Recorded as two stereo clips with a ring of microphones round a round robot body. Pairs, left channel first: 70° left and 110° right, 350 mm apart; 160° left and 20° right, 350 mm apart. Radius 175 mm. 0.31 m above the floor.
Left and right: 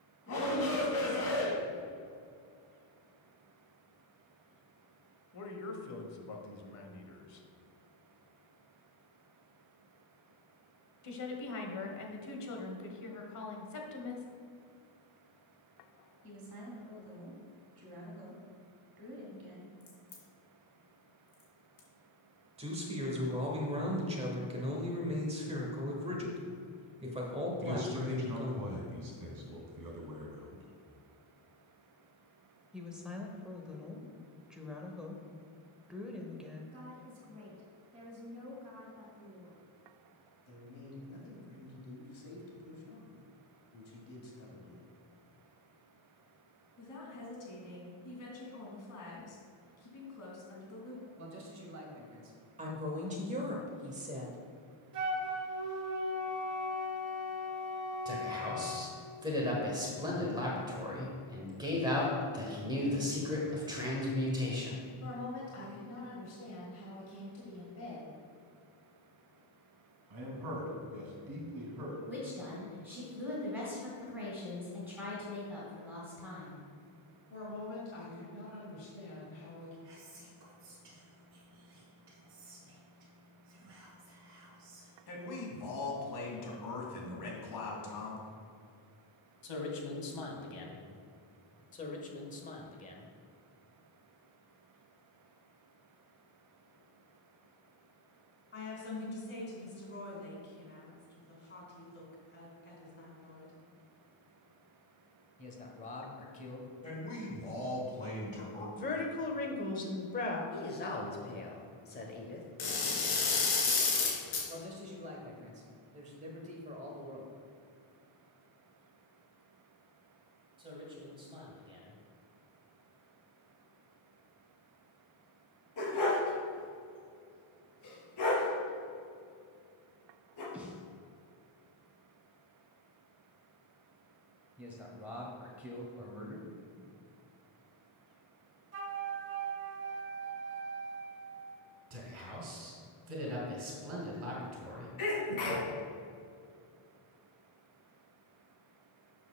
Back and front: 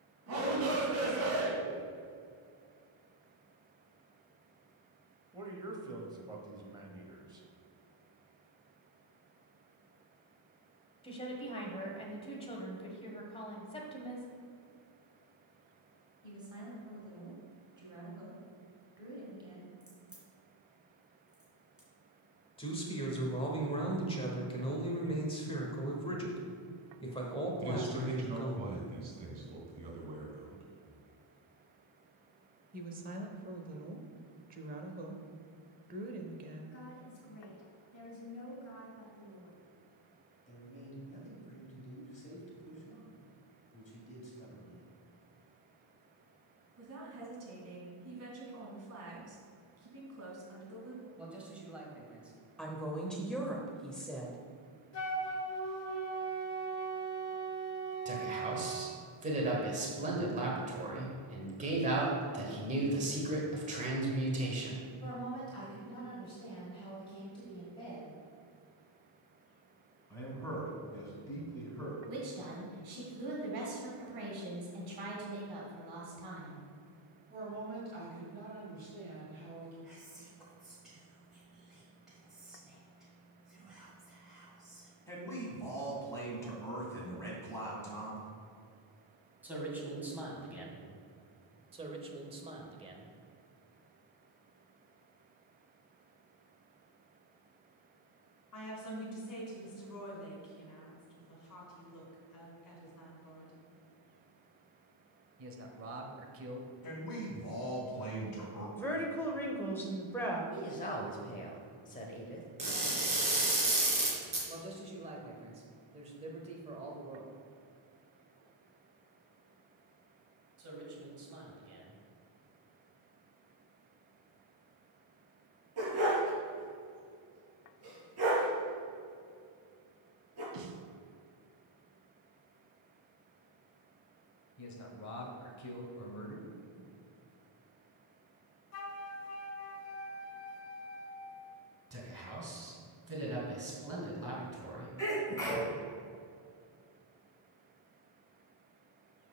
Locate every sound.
0.3 s a shout: 20° left, 2.5 m
5.3 s a man speaking: 50° left, 1.2 m
11.0 s a woman speaking: 85° left, 1.4 m
16.2 s a woman speaking: 100° right, 2.5 m
19.8 s a crack: 65° left, 2.5 m
22.6 s a man speaking: 155° right, 1.2 m
27.6 s a man speaking: 95° right, 3 m
32.7 s a woman speaking: 30° right, 0.9 m
36.7 s a woman speaking: 175° left, 2.0 m
40.5 s a man speaking: 90° left, 2.5 m
46.8 s a woman speaking: 25° left, 3 m
51.2 s a man speaking: 110° right, 1.7 m
52.6 s a woman speaking: 120° right, 1.0 m
54.9 s a flute: 155° right, 1.8 m
58.0 s a man speaking: 50° right, 1.4 m
65.0 s a woman speaking: 85° left, 1.8 m
70.1 s a man speaking: 115° right, 2.5 m
72.1 s a woman speaking: 20° right, 2.5 m
77.3 s a woman speaking: 30° left, 2.0 m
79.8 s whispering: 110° right, 1.8 m
85.1 s a man speaking: 75° left, 2.5 m
89.4 s a man speaking: 60° left, 1.9 m
91.7 s a man speaking: 30° left, 1.0 m
98.5 s a woman speaking: 125° left, 2 m
105.4 s a man speaking: 10° left, 1.2 m
106.8 s a man speaking: 140° left, 2 m
108.8 s a woman speaking: 80° left, 0.9 m
110.5 s a woman speaking: 105° left, 1.0 m
112.6 s crushing: 50° left, 3 m
114.5 s a man speaking: 70° right, 1.0 m
120.6 s a man speaking: 40° right, 2.5 m
125.8 s a dog barking: 25° left, 3 m
130.5 s a snare drum: 25° right, 0.8 m
134.6 s a man speaking: 165° left, 1.1 m
138.7 s a flute: 165° right, 0.8 m
141.9 s a man speaking: 95° right, 3 m
145.0 s a sneeze: 80° left, 3 m